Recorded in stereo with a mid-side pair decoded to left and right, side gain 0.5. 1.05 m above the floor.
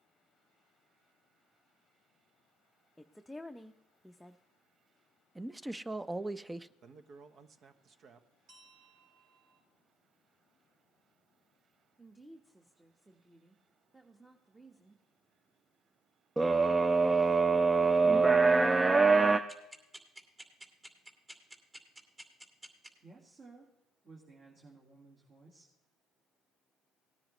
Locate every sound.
3.0 s a woman speaking: straight ahead, 0.7 m
5.3 s a man speaking: 15° right, 0.6 m
6.8 s a man speaking: 55° right, 1.0 m
8.5 s a bell: 65° right, 7 m
12.0 s a woman speaking: 15° right, 1.3 m
16.4 s a scream: 25° right, 0.7 m
19.5 s ticking: 25° right, 2.5 m
23.0 s a woman speaking: 45° right, 2.5 m